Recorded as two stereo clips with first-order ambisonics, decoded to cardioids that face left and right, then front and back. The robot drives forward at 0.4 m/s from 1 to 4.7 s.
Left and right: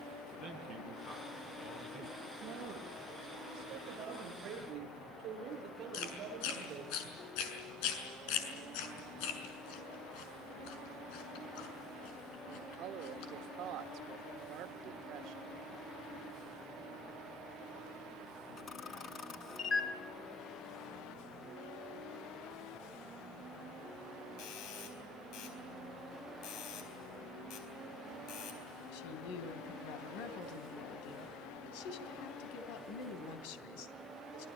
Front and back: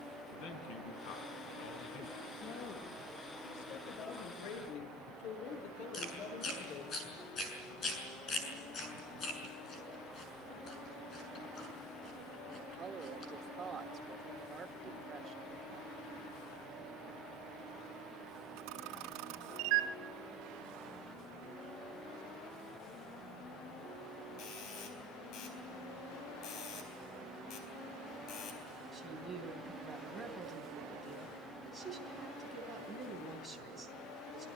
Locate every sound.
0.3 s a man speaking: 15° left, 6 m
2.4 s a woman speaking: 25° right, 9 m
5.9 s chewing: 65° left, 6 m
12.6 s a woman speaking: 115° right, 1.8 m
18.6 s a camera shutter: 160° left, 2 m
24.4 s a doorbell: 45° left, 4.5 m
28.9 s a woman speaking: 90° left, 3.5 m